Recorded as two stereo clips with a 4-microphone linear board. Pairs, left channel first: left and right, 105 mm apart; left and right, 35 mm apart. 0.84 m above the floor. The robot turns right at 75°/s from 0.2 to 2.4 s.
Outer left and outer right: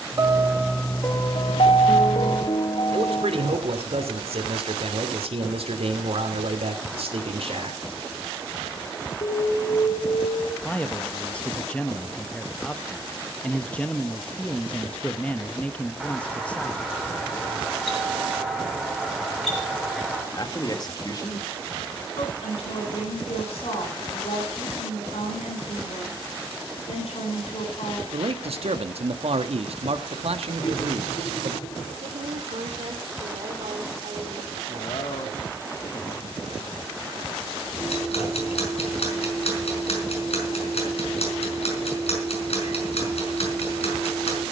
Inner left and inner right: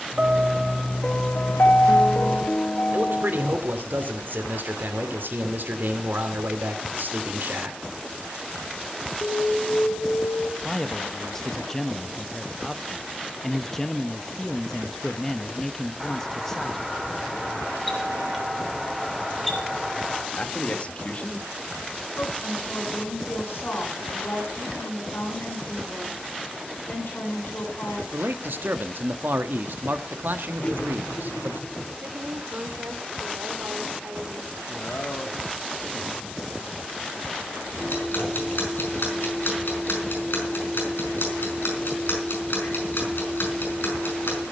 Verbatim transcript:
It looks pretty hopeless, doesn't it, said Mister Fenwick as he and Mister Damon were on their way back to the sleeping shack. Pliable at least is a gentleman compared to Hopkins, and his gentlemanly feelings and his good manners make him at least acceptable. After the execution? Spokesman for the Winfield Star, was between Tom and Theodore, then turning to a call. The late disturbance in the Far East marked the clashing of degrees. The Sickening protest of the all-virus Halloween. Hello?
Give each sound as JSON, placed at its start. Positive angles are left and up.
{"t": 0.2, "sound": "a piano", "azimuth_deg": -40, "distance_m": 0.6}
{"t": 2.9, "sound": "a man speaking", "side_deg": -70, "distance_m": 2.5}
{"t": 9.2, "sound": "an alarm", "side_deg": 65, "distance_m": 3.5}
{"t": 10.6, "sound": "a man speaking", "side_deg": 10, "distance_m": 0.9}
{"t": 16.0, "sound": "a doorbell", "side_deg": 0, "distance_m": 3.5}
{"t": 20.3, "sound": "a man speaking", "side_deg": 40, "distance_m": 1.7}
{"t": 22.2, "sound": "a woman speaking", "side_deg": 75, "distance_m": 9.0}
{"t": 28.1, "sound": "a man speaking", "side_deg": -70, "distance_m": 1.2}
{"t": 30.6, "sound": "cutlery clinking", "side_deg": 50, "distance_m": 4.0}
{"t": 32.0, "sound": "a woman speaking", "side_deg": -75, "distance_m": 3.5}
{"t": 34.7, "sound": "a man speaking", "side_deg": 60, "distance_m": 2.0}
{"t": 37.8, "sound": "ticking", "side_deg": 75, "distance_m": 5.0}